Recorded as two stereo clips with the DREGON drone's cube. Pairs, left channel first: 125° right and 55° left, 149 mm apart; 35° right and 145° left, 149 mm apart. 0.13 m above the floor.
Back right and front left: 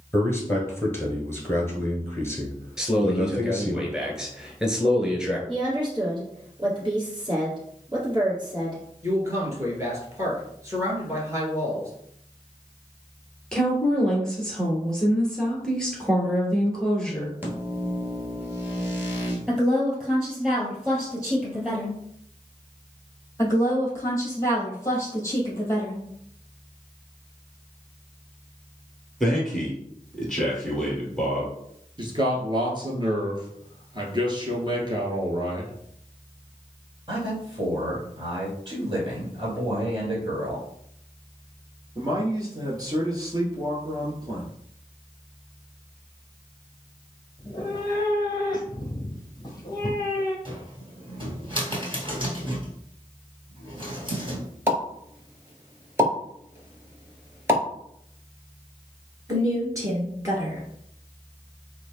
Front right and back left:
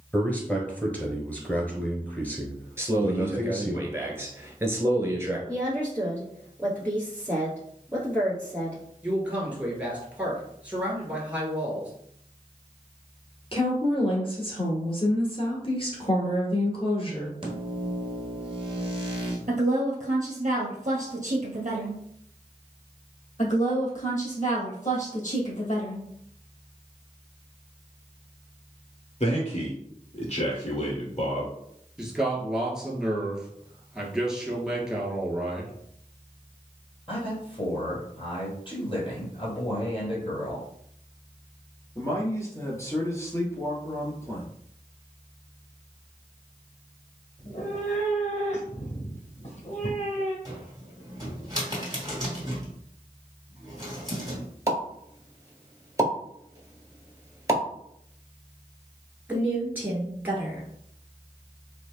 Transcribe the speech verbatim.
Her respect for Teddy was gradually increasing. Slowly he took out his money bags, and slowly attracted. He understood what the beasts said, what the birds said. You will come to a vast park, surrounded by high walls. Cowper Lynx's home was in the southeast corner of the enclosure. A glow of conscious valor flushed the cheek of the veteran. A glow of conscious valor flushed the cheek of the veteran. Thank he, ejaculated Bob. She's got lots of nerve. I guess she'll make out all right. I've had four. I've two living, a boy and a girl. Mine used to have absurdest sleepwalker on the plane. The new tin gutter.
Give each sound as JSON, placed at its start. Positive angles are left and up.
{"t": 0.1, "sound": "a man speaking", "azimuth_deg": -95, "distance_m": 1.1}
{"t": 2.8, "sound": "a man speaking", "azimuth_deg": 130, "distance_m": 1.1}
{"t": 5.5, "sound": "a woman speaking", "azimuth_deg": 35, "distance_m": 1.7}
{"t": 9.0, "sound": "a man speaking", "azimuth_deg": 80, "distance_m": 1.6}
{"t": 13.5, "sound": "a woman speaking", "azimuth_deg": -40, "distance_m": 1.4}
{"t": 17.4, "sound": "a microwave", "azimuth_deg": 125, "distance_m": 1.2}
{"t": 19.5, "sound": "a woman speaking", "azimuth_deg": 140, "distance_m": 1.7}
{"t": 23.4, "sound": "a woman speaking", "azimuth_deg": -55, "distance_m": 2.0}
{"t": 29.2, "sound": "a man speaking", "azimuth_deg": -40, "distance_m": 2.0}
{"t": 32.0, "sound": "a man speaking", "azimuth_deg": 65, "distance_m": 1.2}
{"t": 37.1, "sound": "a man speaking", "azimuth_deg": 5, "distance_m": 1.9}
{"t": 42.0, "sound": "a man speaking", "azimuth_deg": 20, "distance_m": 1.3}
{"t": 47.4, "sound": "a cat meowing", "azimuth_deg": -65, "distance_m": 1.4}
{"t": 50.5, "sound": "a cupboard door", "azimuth_deg": 95, "distance_m": 2.0}
{"t": 54.7, "sound": "a pop", "azimuth_deg": 110, "distance_m": 1.7}
{"t": 59.3, "sound": "a woman speaking", "azimuth_deg": 85, "distance_m": 1.1}